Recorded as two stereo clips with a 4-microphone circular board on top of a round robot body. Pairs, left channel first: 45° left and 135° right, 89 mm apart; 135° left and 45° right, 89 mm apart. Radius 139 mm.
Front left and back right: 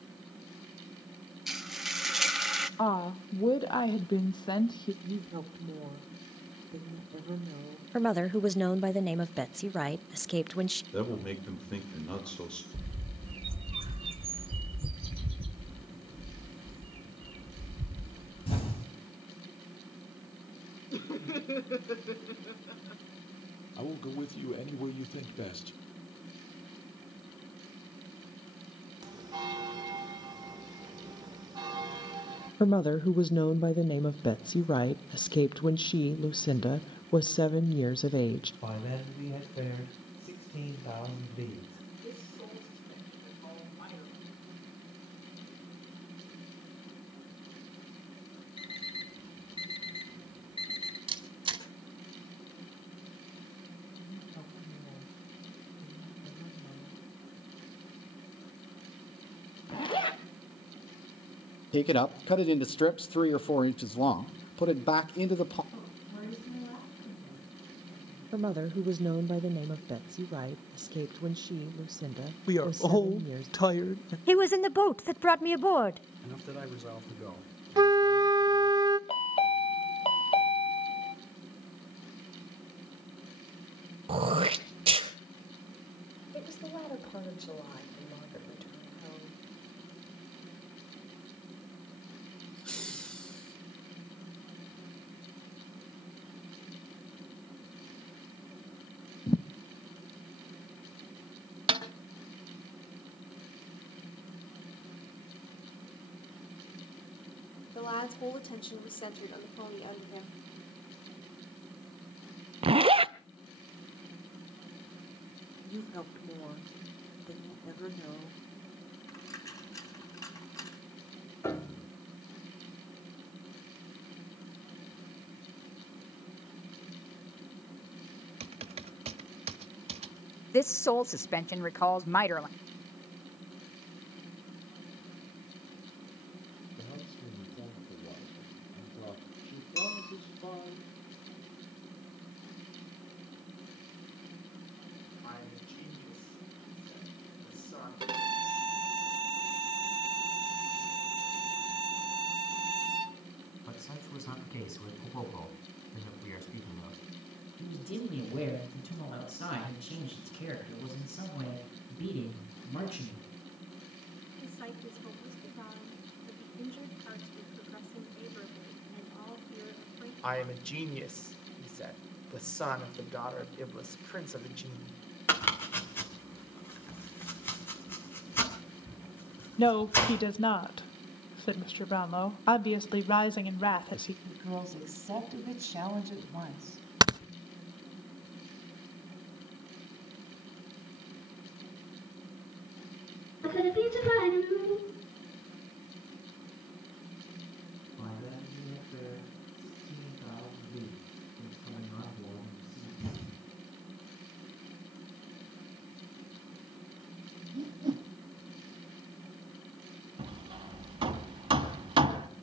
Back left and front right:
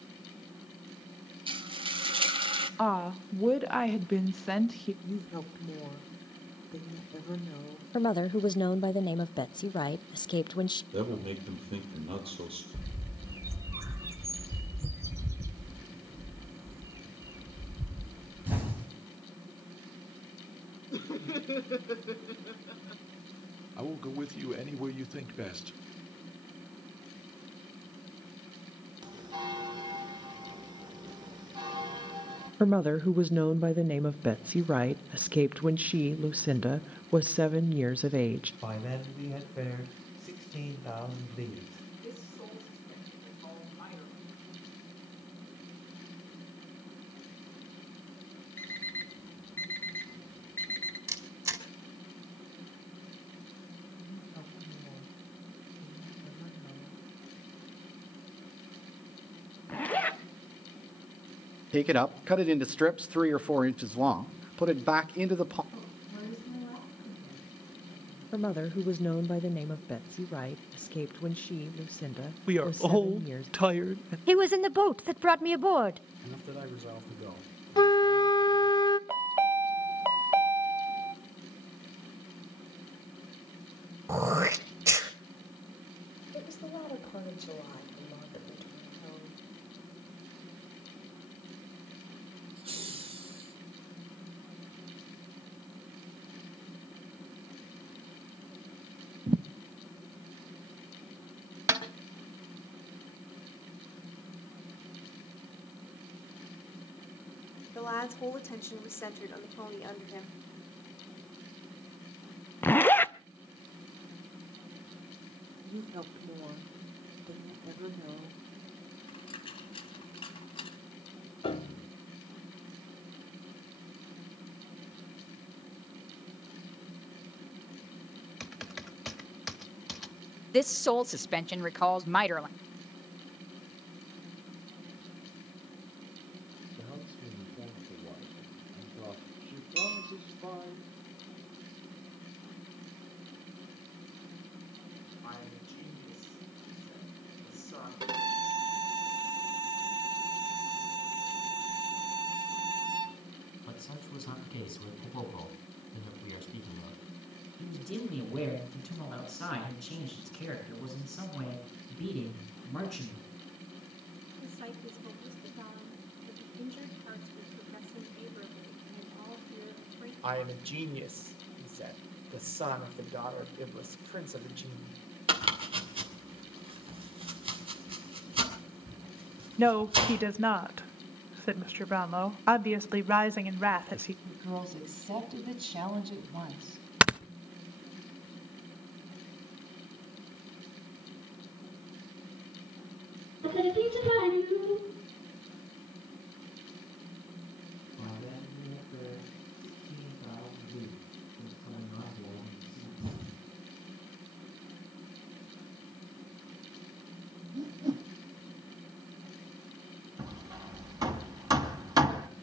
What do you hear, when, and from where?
1.5 s frying: 50° right, 1.7 m
2.8 s a woman speaking: 45° left, 1.3 m
5.0 s a woman speaking: 165° right, 1.2 m
7.9 s a woman speaking: 135° left, 0.7 m
10.9 s a man speaking: 35° right, 3.5 m
12.7 s a bird: 110° right, 0.8 m
18.5 s an explosion: 25° left, 6 m
20.9 s laughter: 90° left, 1.7 m
23.8 s a man speaking: 35° left, 1.7 m
29.0 s a bell: 90° right, 1.6 m
32.6 s a woman speaking: 25° left, 0.7 m
38.6 s a man speaking: 45° left, 3.5 m
42.0 s a woman speaking: 70° left, 9.5 m
48.6 s an alarm clock: 65° left, 1.9 m
51.1 s a camera shutter: 100° right, 4.5 m
54.0 s a woman speaking: 70° left, 5.5 m
59.7 s a zipper: 65° left, 2.0 m
61.7 s a man speaking: 30° left, 1.0 m
65.7 s a woman speaking: 75° left, 9.5 m
68.3 s a woman speaking: 155° right, 0.8 m
72.5 s a man speaking: 25° left, 0.6 m
74.3 s a woman speaking: 5° left, 0.6 m
76.2 s a man speaking: 45° right, 3.5 m
77.8 s a flute: straight behind, 0.7 m
79.1 s a chime: 25° left, 0.9 m
84.1 s throat clearing: 105° right, 0.8 m
86.3 s a woman speaking: 85° left, 4 m
92.6 s laughter: 35° right, 3.5 m
99.3 s a thud: 5° right, 0.5 m
101.7 s a snare drum: 105° right, 3.5 m
107.8 s a woman speaking: 70° left, 2 m
112.6 s a zipper: 155° right, 0.6 m
115.7 s a woman speaking: 15° right, 2.5 m
119.1 s a dropped coin: 100° left, 2 m
121.4 s a piano: 105° left, 0.8 m
128.4 s typing on a keyboard: 135° right, 1.1 m
130.5 s a woman speaking: 45° left, 0.5 m
136.8 s a man speaking: 30° left, 2.5 m
139.8 s a bell: 15° right, 0.7 m
145.2 s a man speaking: 75° left, 8.5 m
148.0 s a violin: 90° right, 0.9 m
153.7 s a man speaking: 100° left, 5.5 m
157.6 s a man speaking: 50° left, 9.5 m
164.4 s a woman speaking: 20° right, 9 m
170.2 s a man speaking: 35° right, 3.5 m
175.3 s chopping: 25° right, 3 m
179.6 s a woman speaking: 20° left, 1.1 m
184.2 s a woman speaking: 75° right, 4.5 m
187.0 s snoring: 115° right, 0.7 m
193.4 s singing: 20° right, 6 m
198.0 s a man speaking: 95° left, 9 m
203.0 s an explosion: 5° right, 5 m
207.5 s a whoosh: 90° right, 1.0 m
210.2 s hammering: 95° right, 2.5 m